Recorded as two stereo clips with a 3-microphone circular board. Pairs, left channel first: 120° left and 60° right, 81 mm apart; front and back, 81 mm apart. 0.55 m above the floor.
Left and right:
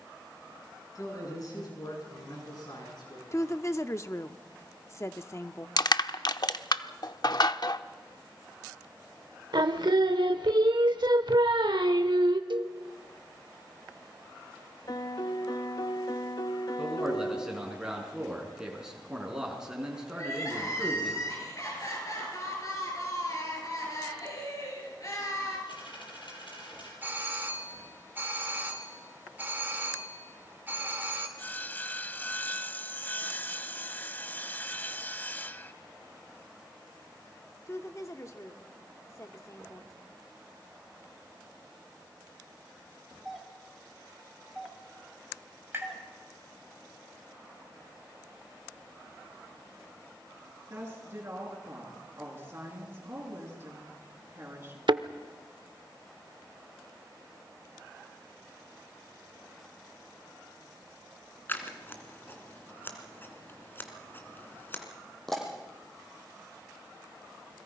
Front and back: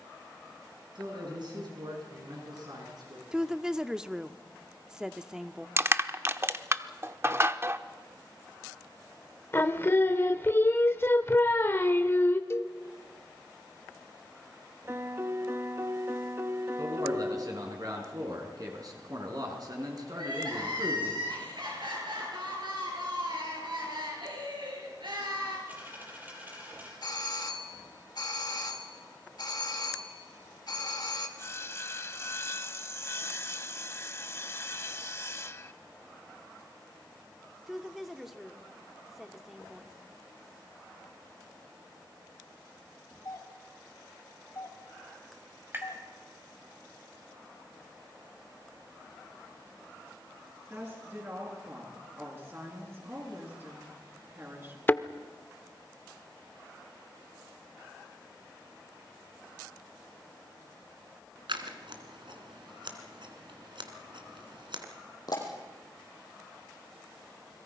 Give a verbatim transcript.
So it is his work of mental science with... To the visitor's room, said the same voice. I'm gonna be so bright. The Lord let us in on the ground floor, gave us corner locks, and then started in with food. To the visitor's room, said the same voice. Thus did all the thought, all science, all wisdom perish.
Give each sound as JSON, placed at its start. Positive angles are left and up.
{"t": 0.9, "sound": "a man speaking", "azimuth_deg": 160, "distance_m": 6.5}
{"t": 3.3, "sound": "a woman speaking", "azimuth_deg": 105, "distance_m": 0.8}
{"t": 5.8, "sound": "crushing", "azimuth_deg": 130, "distance_m": 0.6}
{"t": 9.5, "sound": "singing", "azimuth_deg": -60, "distance_m": 1.1}
{"t": 12.5, "sound": "a cowbell", "azimuth_deg": -55, "distance_m": 0.6}
{"t": 14.9, "sound": "a piano", "azimuth_deg": 130, "distance_m": 0.6}
{"t": 16.8, "sound": "a man speaking", "azimuth_deg": -140, "distance_m": 5.5}
{"t": 20.1, "sound": "crying", "azimuth_deg": 165, "distance_m": 7.0}
{"t": 25.7, "sound": "a dropped coin", "azimuth_deg": 110, "distance_m": 6.5}
{"t": 27.0, "sound": "a doorbell", "azimuth_deg": 0, "distance_m": 2.0}
{"t": 31.4, "sound": "sawing", "azimuth_deg": 55, "distance_m": 0.7}
{"t": 37.7, "sound": "a woman speaking", "azimuth_deg": 95, "distance_m": 1.6}
{"t": 43.2, "sound": "a doorbell", "azimuth_deg": 25, "distance_m": 2.5}
{"t": 45.7, "sound": "tapping", "azimuth_deg": -120, "distance_m": 2.5}
{"t": 50.7, "sound": "a woman speaking", "azimuth_deg": -125, "distance_m": 7.0}
{"t": 54.9, "sound": "a thud", "azimuth_deg": -65, "distance_m": 0.7}
{"t": 61.5, "sound": "scissors", "azimuth_deg": -175, "distance_m": 2.0}
{"t": 65.3, "sound": "a pop", "azimuth_deg": 35, "distance_m": 5.5}